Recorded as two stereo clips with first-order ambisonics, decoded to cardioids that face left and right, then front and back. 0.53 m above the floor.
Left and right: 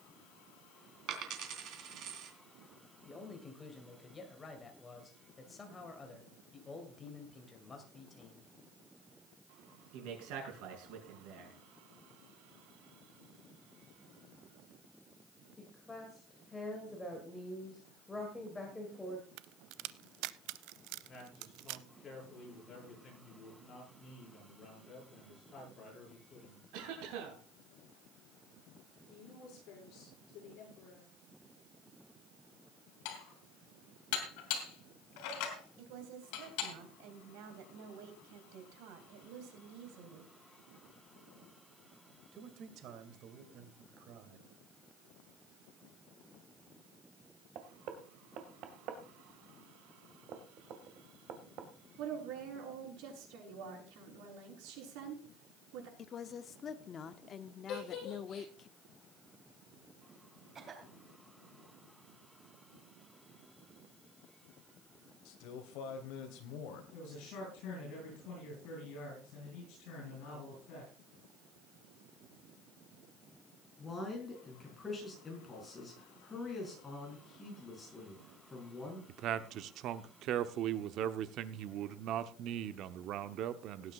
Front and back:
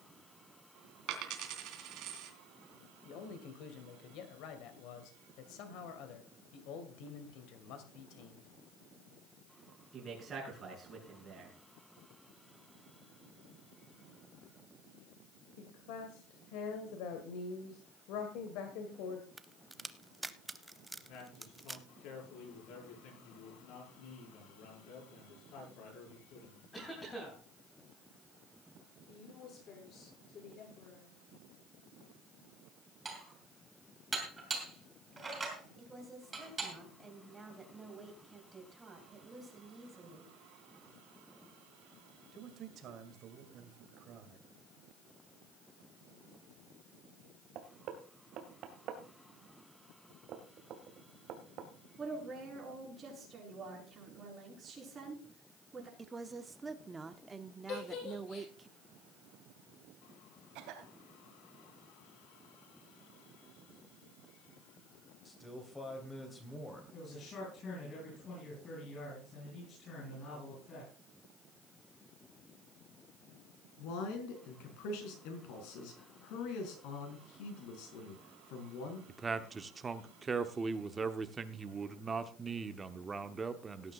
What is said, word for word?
The only conclusion they could yet arrive at was that somehow or other, the old demon painter must be tamed. We make sacrifice with him there. He clasped hands about knees, rocking back and forth. Matt just clung carefully with everything he would not need on the roundup and his typewriter he put in. He whispers to the Emperor. It was a slip knot, and now that no weight kept it taut, it loosened easily. Two or three times the little infant cried. What a rare old jester you are, Count Norlanx, she said. With a it was a slip knot, and now that no weight kept Still five minutes more. There was a sharp turn at every twenty or thirty yards, and at each turn a novel effect. Blind and capricious impulses hurry us on heedlessly from one... He packed his trunk carefully with everything he would not need on the roundup and his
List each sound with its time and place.
1.1 s a dropped coin: 140° right, 2.5 m
3.0 s a man speaking: 20° left, 2.5 m
9.9 s a man speaking: 110° right, 5.5 m
15.6 s a woman speaking: 10° left, 2.5 m
19.4 s a crack: 95° right, 0.6 m
21.0 s a man speaking: 25° left, 9.5 m
26.7 s a cough: 80° right, 3.5 m
29.1 s a woman speaking: 55° left, 9 m
33.0 s dishes clattering: 105° left, 3 m
35.8 s a woman speaking: 100° right, 3 m
42.3 s a man speaking: 130° right, 2 m
47.5 s knocking: 135° right, 2 m
52.0 s a woman speaking: 105° right, 6 m
56.0 s a woman speaking: 115° left, 0.8 m
57.7 s a giggle: 35° left, 7.5 m
60.5 s a cough: 155° right, 3 m
65.2 s a man speaking: 75° left, 3 m
66.9 s a man speaking: 60° left, 8 m
73.8 s a man speaking: 15° left, 5 m
79.1 s a man speaking: 110° right, 0.9 m